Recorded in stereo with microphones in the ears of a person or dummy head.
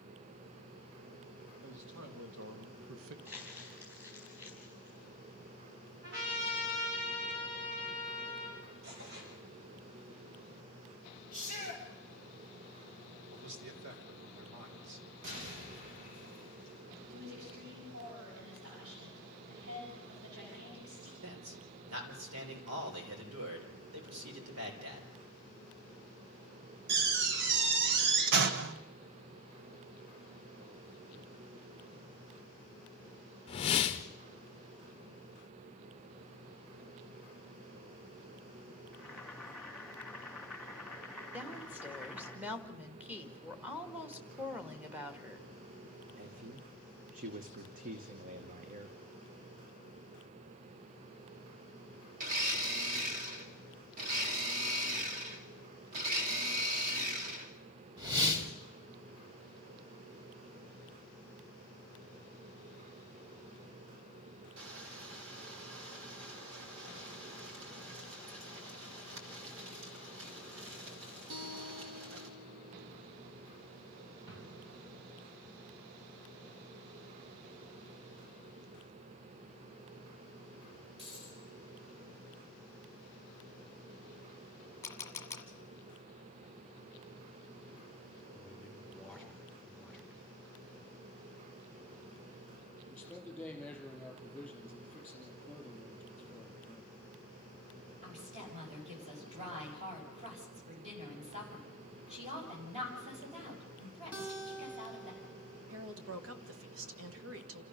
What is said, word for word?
Those time words are perfect. What was the effect on their minds? It was extreme horror and astonishment. The head of the gigantic sea. Thence, notwithstanding all they had endured, they proceeded to Baghdad. Downstairs, Malcolm and Keith were almost quarreling about her. Effie, she whispered teasingly in my ear. We spent the day measuring our provisions and fixing our clothing arrangements for our trip. Our stepmother gives us dry, hard crusts for dinner and supper. She often knocks us about, impressed to kick us out of the... Harold broke up the feast and hurried to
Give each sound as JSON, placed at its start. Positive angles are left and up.
{"t": 1.6, "sound": "a man speaking", "side_deg": -65, "distance_m": 1.8}
{"t": 3.2, "sound": "crumpling", "side_deg": -10, "distance_m": 4.0}
{"t": 6.0, "sound": "a trumpet", "side_deg": -55, "distance_m": 6.5}
{"t": 8.8, "sound": "tearing paper", "side_deg": -65, "distance_m": 6.0}
{"t": 11.3, "sound": "a shout", "side_deg": -40, "distance_m": 3.0}
{"t": 13.3, "sound": "a man speaking", "side_deg": -65, "distance_m": 4.0}
{"t": 15.2, "sound": "an explosion", "side_deg": -80, "distance_m": 9.5}
{"t": 17.1, "sound": "a woman speaking", "side_deg": -75, "distance_m": 7.0}
{"t": 21.2, "sound": "a man speaking", "side_deg": -85, "distance_m": 4.5}
{"t": 26.9, "sound": "a door slam", "side_deg": -60, "distance_m": 0.9}
{"t": 33.5, "sound": "a whoosh", "side_deg": 30, "distance_m": 0.7}
{"t": 38.9, "sound": "boiling", "side_deg": 0, "distance_m": 3.0}
{"t": 41.3, "sound": "a woman speaking", "side_deg": -10, "distance_m": 1.7}
{"t": 46.2, "sound": "a man speaking", "side_deg": -40, "distance_m": 1.0}
{"t": 52.2, "sound": "a blender", "side_deg": -45, "distance_m": 2.5}
{"t": 58.0, "sound": "a whoosh", "side_deg": -20, "distance_m": 2.0}
{"t": 64.6, "sound": "crushing", "side_deg": -70, "distance_m": 3.5}
{"t": 71.3, "sound": "a guitar", "side_deg": -65, "distance_m": 1.4}
{"t": 74.3, "sound": "an explosion", "side_deg": -65, "distance_m": 2.5}
{"t": 81.0, "sound": "a dropped coin", "side_deg": -35, "distance_m": 7.0}
{"t": 84.8, "sound": "a camera shutter", "side_deg": 15, "distance_m": 1.4}
{"t": 88.3, "sound": "a man speaking", "side_deg": -5, "distance_m": 3.5}
{"t": 92.9, "sound": "a man speaking", "side_deg": 5, "distance_m": 3.0}
{"t": 98.0, "sound": "a woman speaking", "side_deg": -35, "distance_m": 6.0}
{"t": 104.1, "sound": "a guitar", "side_deg": -5, "distance_m": 2.5}
{"t": 105.7, "sound": "a woman speaking", "side_deg": -70, "distance_m": 1.6}